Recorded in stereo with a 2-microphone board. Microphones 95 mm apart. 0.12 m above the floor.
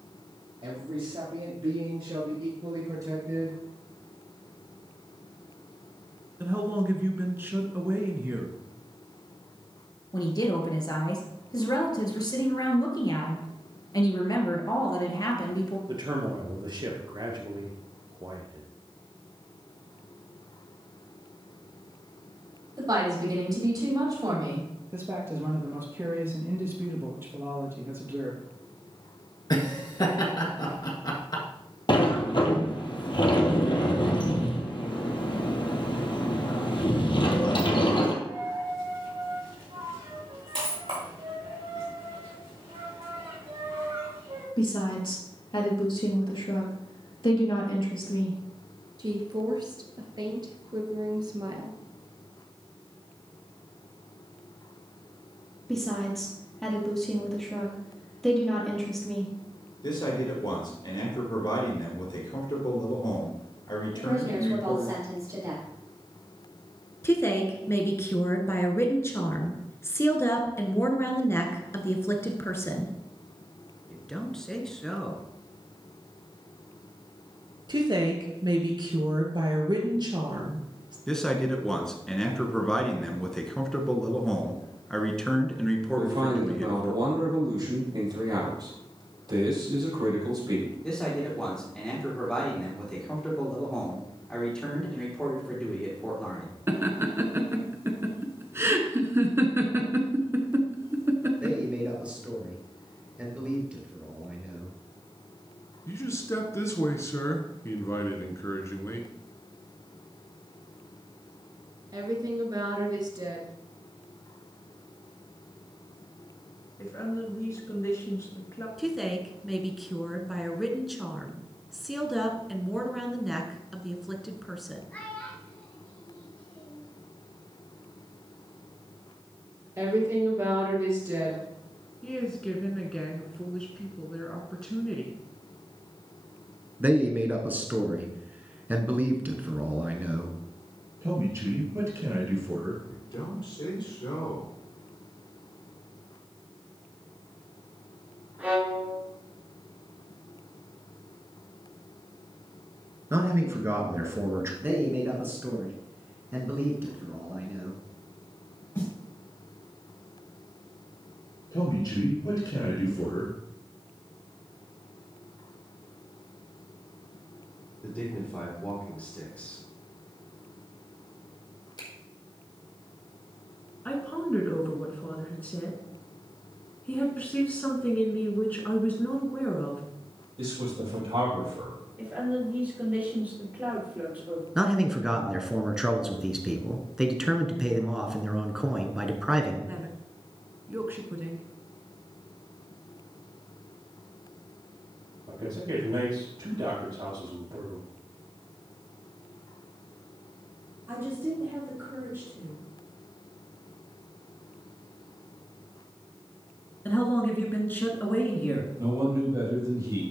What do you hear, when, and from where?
0.6 s a man speaking: 70° right (ahead or behind), 4 m; by 3.6 s 15° right (ahead or behind), 1.9 m
6.4 s a man speaking: 25° right (ahead or behind), 1.5 m
10.1 s a woman speaking: 40° left (ahead or behind), 1.9 m
15.9 s a man speaking: 50° right (ahead or behind), 2 m
22.8 s a woman speaking: 40° right (ahead or behind), 4.5 m
24.9 s a man speaking: 25° right (ahead or behind), 3 m
29.5 s laughter: 45° left (ahead or behind), 1.8 m
31.9 s a sliding door: 55° left (ahead or behind), 1.2 m
38.2 s a dropped coin: 65° right (ahead or behind), 3.5 m
44.6 s a woman speaking: 55° left (ahead or behind), 2.5 m
49.0 s a woman speaking: 45° right (ahead or behind), 1.8 m
55.7 s a woman speaking: centre (ahead or behind), 3 m
59.8 s a man speaking: 50° left (ahead or behind), 3 m
63.9 s a woman speaking: 40° right (ahead or behind), 4 m
67.0 s a woman speaking: 25° left (ahead or behind), 1.4 m
73.9 s a man speaking: 5° left (ahead or behind), 1.3 m
77.7 s a woman speaking: 50° right (ahead or behind), 2 m
81.1 s a man speaking: 5° left (ahead or behind), 1.3 m
86.0 s a man speaking: 50° right (ahead or behind), 5 m
90.8 s a man speaking: 5° left (ahead or behind), 4.5 m
96.7 s laughter: 25° right (ahead or behind), 1.2 m
101.4 s a man speaking: 15° right (ahead or behind), 3 m
105.9 s a man speaking: 30° left (ahead or behind), 1.2 m
111.9 s a woman speaking: 40° right (ahead or behind), 1.8 m
116.8 s a woman speaking: 30° left (ahead or behind), 1.8 m
118.8 s a woman speaking: centre (ahead or behind), 1.2 m
124.9 s a child speaking: 15° left (ahead or behind), 4.5 m
129.8 s a woman speaking: 30° right (ahead or behind), 3 m
132.0 s a woman speaking: 5° left (ahead or behind), 1.2 m
136.8 s a man speaking: 20° right (ahead or behind), 1.2 m
141.0 s a man speaking: 30° right (ahead or behind), 2 m
142.9 s a man speaking: 55° left (ahead or behind), 4 m
148.4 s a violin: 20° right (ahead or behind), 2.5 m
153.1 s a man speaking: 30° right (ahead or behind), 1.7 m
154.6 s a man speaking: 25° right (ahead or behind), 1.4 m
158.8 s a snare drum: 30° left (ahead or behind), 4.5 m
161.5 s a man speaking: 45° left (ahead or behind), 3 m
167.8 s a man speaking: 15° left (ahead or behind), 4.5 m
171.8 s a finger snap: 55° left (ahead or behind), 4 m
173.8 s a woman speaking: 15° left (ahead or behind), 1.4 m
180.4 s a man speaking: 70° right (ahead or behind), 5 m
182.0 s a woman speaking: 20° right (ahead or behind), 3.5 m
184.6 s a man speaking: 5° right (ahead or behind), 1.1 m
189.7 s a woman speaking: 25° right (ahead or behind), 1.1 m
195.3 s a man speaking: 55° right (ahead or behind), 4.5 m
200.9 s a woman speaking: 25° right (ahead or behind), 4.5 m
206.8 s a man speaking: 20° left (ahead or behind), 1.8 m
208.8 s a man speaking: 35° right (ahead or behind), 4.5 m